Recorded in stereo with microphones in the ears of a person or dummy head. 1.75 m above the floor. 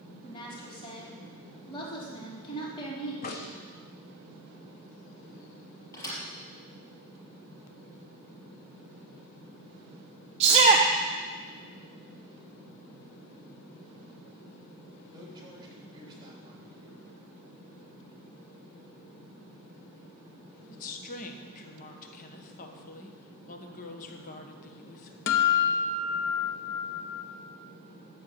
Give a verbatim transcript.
The master said, "Loveless men cannot bear meat." "It's strange," remarked Kenneth thoughtfully, while the girls regarded the youth.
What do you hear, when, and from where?
0.2 s a woman speaking: 30° left (ahead or behind), 4 m
3.2 s a crack: 50° left (ahead or behind), 1.2 m
5.9 s a thud: 15° left (ahead or behind), 4.5 m
10.4 s a shout: 35° right (ahead or behind), 0.9 m
15.1 s a man speaking: 20° right (ahead or behind), 3.5 m
20.7 s a woman speaking: 50° left (ahead or behind), 1.4 m
25.3 s a guitar: 55° left (ahead or behind), 0.7 m